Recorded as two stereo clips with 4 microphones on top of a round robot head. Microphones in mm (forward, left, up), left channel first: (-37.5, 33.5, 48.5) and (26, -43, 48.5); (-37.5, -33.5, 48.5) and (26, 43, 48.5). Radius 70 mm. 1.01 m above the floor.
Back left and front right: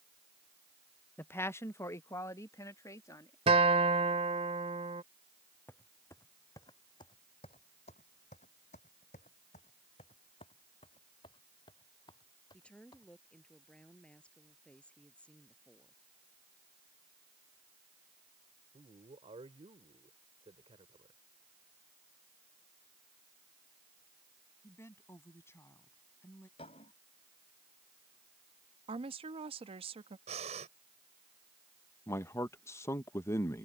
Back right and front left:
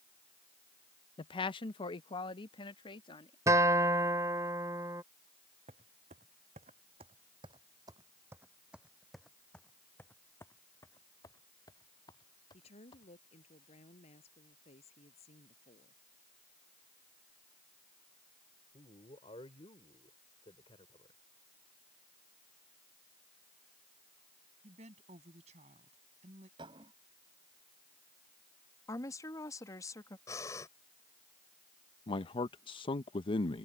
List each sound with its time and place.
1.2 s a man speaking: 160° right; by 3.4 s 170° right
3.5 s a guitar: 15° right
5.7 s footsteps: 60° left; by 13.1 s straight behind
12.5 s a woman speaking: 150° right
18.7 s a man speaking: 85° right
24.6 s a woman speaking: 60° left
26.6 s dishes clattering: 90° left
28.9 s a woman speaking: 70° right
30.3 s breathing: 70° right
32.1 s a man speaking: 165° right